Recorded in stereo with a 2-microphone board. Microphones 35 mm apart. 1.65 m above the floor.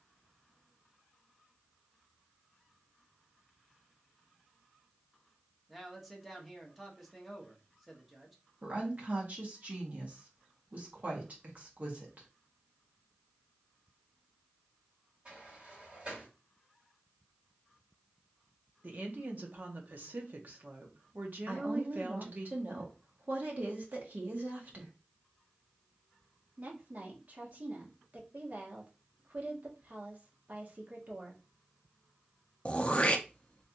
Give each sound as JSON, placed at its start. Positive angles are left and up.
{"t": 5.7, "sound": "a man speaking", "side_deg": -5, "distance_m": 1.1}
{"t": 8.6, "sound": "a woman speaking", "side_deg": -45, "distance_m": 1.7}
{"t": 15.2, "sound": "a sliding door", "side_deg": -40, "distance_m": 3.0}
{"t": 18.8, "sound": "a woman speaking", "side_deg": -60, "distance_m": 1.0}
{"t": 21.5, "sound": "a woman speaking", "side_deg": -60, "distance_m": 1.3}
{"t": 26.6, "sound": "a woman speaking", "side_deg": -55, "distance_m": 1.4}
{"t": 32.6, "sound": "throat clearing", "side_deg": 30, "distance_m": 0.5}